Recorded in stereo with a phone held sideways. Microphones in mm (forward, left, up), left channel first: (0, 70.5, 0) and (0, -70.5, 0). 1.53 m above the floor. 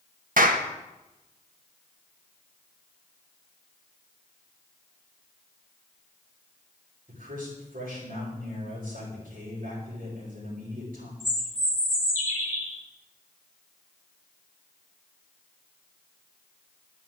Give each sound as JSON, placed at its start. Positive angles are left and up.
{"t": 0.4, "sound": "a clap", "side_deg": -80, "distance_m": 1.6}
{"t": 7.1, "sound": "a man speaking", "side_deg": -75, "distance_m": 8.0}
{"t": 11.2, "sound": "a bird", "side_deg": -75, "distance_m": 7.5}